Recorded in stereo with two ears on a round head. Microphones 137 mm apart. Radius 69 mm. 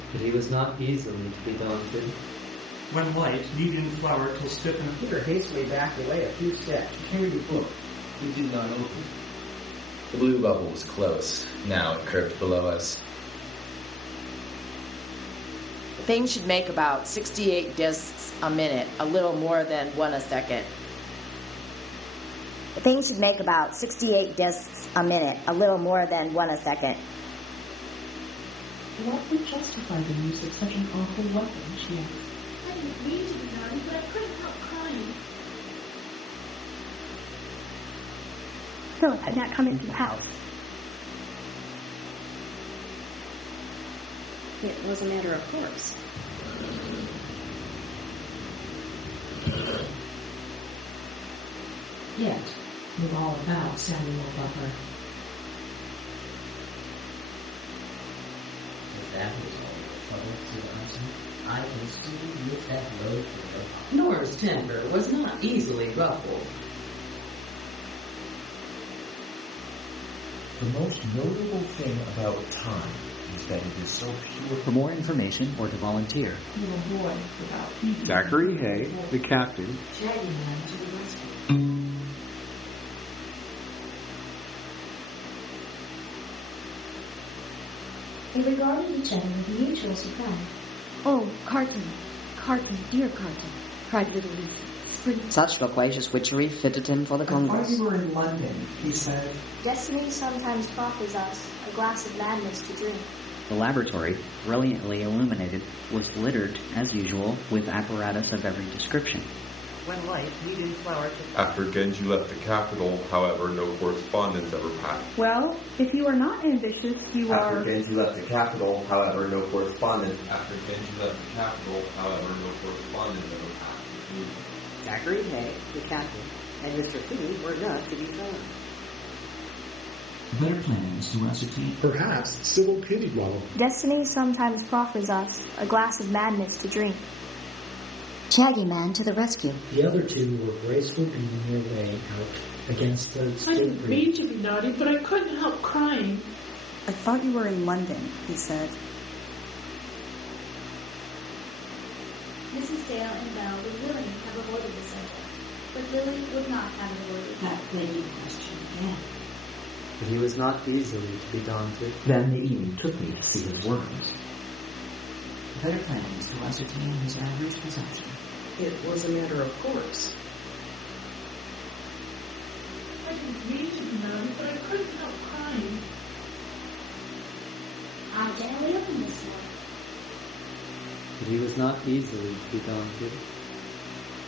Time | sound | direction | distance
0.1 | a man speaking | 45° right (ahead or behind) | 2 m
2.9 | a man speaking | 65° left (ahead or behind) | 3.5 m
5.0 | a man speaking | 55° right (ahead or behind) | 3.5 m
6.9 | a man speaking | 30° right (ahead or behind) | 2.5 m
10.1 | a man speaking | 5° right (ahead or behind) | 2.5 m
16.0 | a woman speaking | centre (ahead or behind) | 0.8 m
22.8 | a woman speaking | 20° left (ahead or behind) | 0.6 m
29.0 | a woman speaking | 35° left (ahead or behind) | 3 m
32.6 | a woman speaking | 60° left (ahead or behind) | 2 m
39.0 | a woman speaking | 10° right (ahead or behind) | 0.7 m
44.6 | a woman speaking | 55° right (ahead or behind) | 1.0 m
46.2 | breathing | 25° left (ahead or behind) | 3 m
52.2 | a woman speaking | 65° left (ahead or behind) | 3.5 m
58.9 | a man speaking | 75° right (ahead or behind) | 5 m
63.9 | a woman speaking | 75° right (ahead or behind) | 2.5 m
70.6 | a man speaking | 20° left (ahead or behind) | 3.5 m
74.7 | a man speaking | 25° left (ahead or behind) | 0.7 m
76.5 | a woman speaking | 50° left (ahead or behind) | 3.5 m
78.0 | a man speaking | 10° left (ahead or behind) | 0.9 m
79.9 | a woman speaking | 55° left (ahead or behind) | 2 m
81.5 | a piano | 5° left (ahead or behind) | 0.7 m
88.3 | a woman speaking | 60° left (ahead or behind) | 3.5 m
91.0 | a woman speaking | 5° right (ahead or behind) | 0.9 m
95.3 | a man speaking | 30° left (ahead or behind) | 0.7 m
97.3 | a woman speaking | 40° right (ahead or behind) | 5.5 m
99.6 | a woman speaking | 25° right (ahead or behind) | 1.6 m
103.5 | a man speaking | 10° left (ahead or behind) | 0.7 m
109.8 | a man speaking | 15° left (ahead or behind) | 1.7 m
111.3 | a man speaking | centre (ahead or behind) | 2.5 m
115.2 | a woman speaking | 15° left (ahead or behind) | 0.8 m
117.3 | a man speaking | 25° left (ahead or behind) | 3 m
120.3 | a man speaking | 45° left (ahead or behind) | 3.5 m
124.8 | a man speaking | 15° left (ahead or behind) | 1.4 m
130.3 | a man speaking | 40° left (ahead or behind) | 5 m
131.8 | a man speaking | 55° right (ahead or behind) | 1.2 m
133.6 | a woman speaking | 15° right (ahead or behind) | 0.7 m
138.3 | a woman speaking | 25° left (ahead or behind) | 0.6 m
139.7 | a man speaking | 65° right (ahead or behind) | 1.8 m
143.5 | a woman speaking | 45° left (ahead or behind) | 2 m
146.9 | a woman speaking | 20° left (ahead or behind) | 0.7 m
152.5 | a woman speaking | 35° left (ahead or behind) | 1.6 m
157.4 | a woman speaking | 30° right (ahead or behind) | 5.5 m
160.0 | a man speaking | 20° left (ahead or behind) | 1.4 m
162.1 | a man speaking | 10° left (ahead or behind) | 1.3 m
165.6 | a man speaking | 25° right (ahead or behind) | 3.5 m
168.6 | a woman speaking | 60° left (ahead or behind) | 1.7 m
173.0 | a woman speaking | 50° right (ahead or behind) | 4.5 m
178.1 | a woman speaking | 35° right (ahead or behind) | 4.5 m
181.2 | a man speaking | 40° left (ahead or behind) | 0.9 m